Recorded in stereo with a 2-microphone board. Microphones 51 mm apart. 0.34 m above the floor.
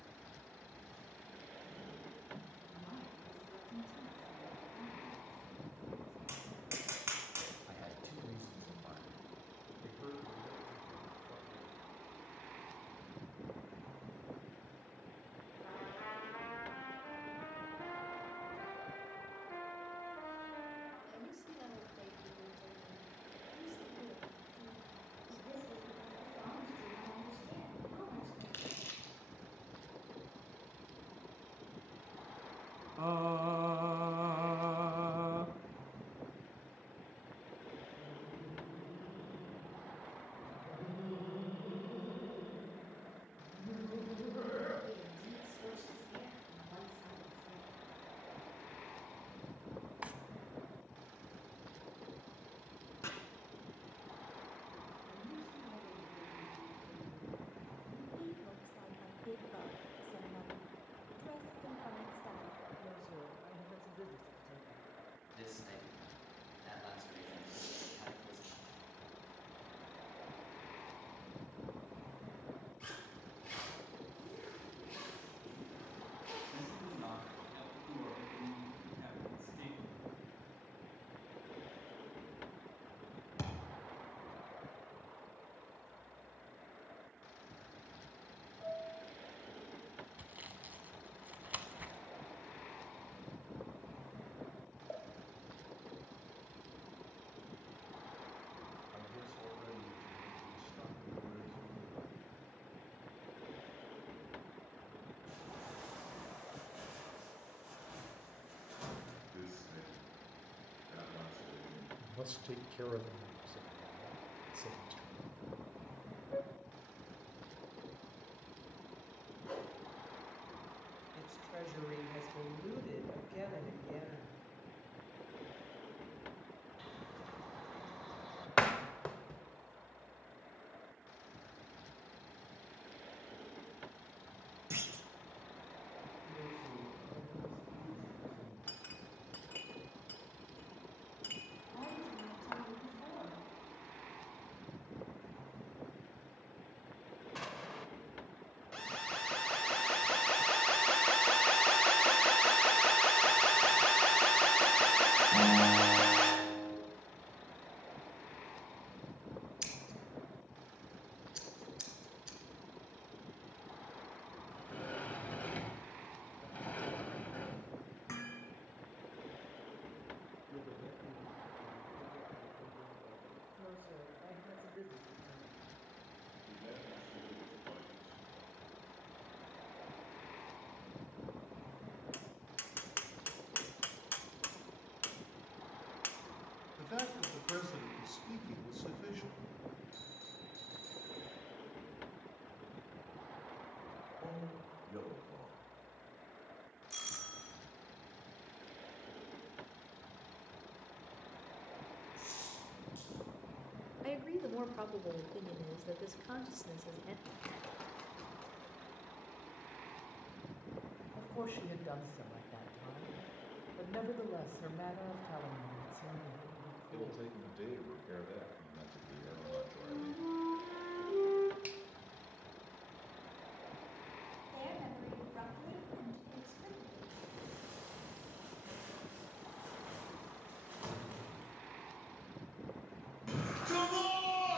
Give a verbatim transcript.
I had two reasons in mind. Can you see that old lady in the journal? Yes, I do. It's busy because I promised you I understand how much better. Ah. Take a deep, spacious air on one side instead. Can you see that old lady in the journal? He looks like a big bug, said another, dressed in fine style. No, sir, I have some business to attend to. This I did know. That laceration proved a cataclysm. Gently knock at the door opening into the captain's stateroom. I guess already that you want to get stuck in the ribs with a knife. This I did know. That laceration. You must take care of the magazine now, said Mister Brown. Its treasury has been looted again and again. No, sir, I have some business to attend to. Why did you not tell me before? Give it that moment, and pick up your favorite photo. No, sir, I have some business to attend to. Did that Mercedes like Mister Bond? The fact that the president was speaking was sufficient. Call Yellow Claw. I agree the more probable opinion is that this consciousness is en- Of course she had done so at that time, but nevertheless her manner of telling them had seemed to him to be cool. It'll take him a day to repair that, commented the aeronaut dryly. There, memory abruptly and inexplicably.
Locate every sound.
0.7 s footsteps: 15° left (ahead or behind), 4.5 m; by 2.5 s centre (ahead or behind), 2.0 m
2.6 s a woman speaking: 65° left (ahead or behind), 3.5 m
6.3 s tapping: 55° right (ahead or behind), 3 m
7.7 s a man speaking: 45° right (ahead or behind), 1.8 m
9.8 s a man speaking: 40° right (ahead or behind), 1.6 m
15.6 s a trumpet: 65° left (ahead or behind), 2.5 m
21.1 s a woman speaking: 5° right (ahead or behind), 1.6 m
25.3 s a woman speaking: 55° right (ahead or behind), 7.5 m
28.4 s crumpling: 50° left (ahead or behind), 2.0 m
33.0 s singing: 70° right (ahead or behind), 0.7 m
38.0 s laughter: 65° left (ahead or behind), 3 m
44.9 s a woman speaking: 35° right (ahead or behind), 6 m
50.0 s a drawer: 30° right (ahead or behind), 0.8 m
53.0 s chopping: 65° left (ahead or behind), 1.6 m
55.0 s a woman speaking: 35° left (ahead or behind), 3 m
58.1 s a woman speaking: 30° left (ahead or behind), 1.2 m
62.8 s a man speaking: 10° left (ahead or behind), 0.9 m
65.3 s a man speaking: centre (ahead or behind), 3 m
67.4 s a dropped coin: 50° right (ahead or behind), 6.5 m
72.8 s a zipper: 25° left (ahead or behind), 5 m
76.5 s a man speaking: 50° right (ahead or behind), 3 m
83.4 s a thud: 75° left (ahead or behind), 1.9 m
88.6 s a piano: 10° left (ahead or behind), 4 m
90.2 s sawing: 35° right (ahead or behind), 0.7 m
94.9 s a pop: 40° left (ahead or behind), 2.0 m
98.9 s a man speaking: 15° right (ahead or behind), 1.9 m
105.3 s crumpling: 20° right (ahead or behind), 7 m
109.2 s a man speaking: 70° right (ahead or behind), 3.5 m
112.0 s a man speaking: 25° right (ahead or behind), 0.9 m
116.3 s a flute: 40° left (ahead or behind), 0.6 m
119.5 s a whoosh: 20° left (ahead or behind), 3 m
121.2 s a woman speaking: 10° right (ahead or behind), 1.7 m
126.8 s a bird: centre (ahead or behind), 1.3 m
128.6 s a door slam: 20° left (ahead or behind), 1.0 m
134.7 s a clunk: 60° right (ahead or behind), 0.6 m
136.2 s a man speaking: 35° right (ahead or behind), 3 m
138.7 s a clink: 40° left (ahead or behind), 0.9 m
141.7 s a woman speaking: 60° left (ahead or behind), 2.5 m
147.3 s an explosion: centre (ahead or behind), 0.9 m
148.7 s an alarm: 15° left (ahead or behind), 1.9 m
155.3 s a guitar: 50° right (ahead or behind), 6 m
159.6 s scissors: 15° right (ahead or behind), 1.7 m
164.5 s a sliding door: 30° left (ahead or behind), 0.6 m
168.1 s hammering: 70° left (ahead or behind), 1.8 m
170.5 s a man speaking: 5° right (ahead or behind), 3 m
173.6 s a man speaking: 40° right (ahead or behind), 1.4 m
176.5 s a man speaking: 45° right (ahead or behind), 6 m
182.1 s tapping: 40° left (ahead or behind), 0.6 m
186.8 s a man speaking: 5° right (ahead or behind), 1.7 m
189.9 s a bell: 45° right (ahead or behind), 7.5 m
194.2 s a man speaking: 45° right (ahead or behind), 2.0 m
196.9 s a doorbell: 5° left (ahead or behind), 1.9 m
202.2 s a dropped coin: 45° left (ahead or behind), 4 m
204.0 s a woman speaking: 15° right (ahead or behind), 0.8 m
207.2 s a bird: 20° left (ahead or behind), 2.5 m
211.2 s a woman speaking: 45° left (ahead or behind), 1.2 m
216.9 s a man speaking: 5° right (ahead or behind), 1.2 m
219.4 s a flute: 65° right (ahead or behind), 3 m
221.6 s a finger snap: 35° right (ahead or behind), 0.8 m
224.5 s a woman speaking: 55° right (ahead or behind), 3 m
227.1 s crumpling: 35° right (ahead or behind), 3.5 m
233.3 s a shout: 5° left (ahead or behind), 4 m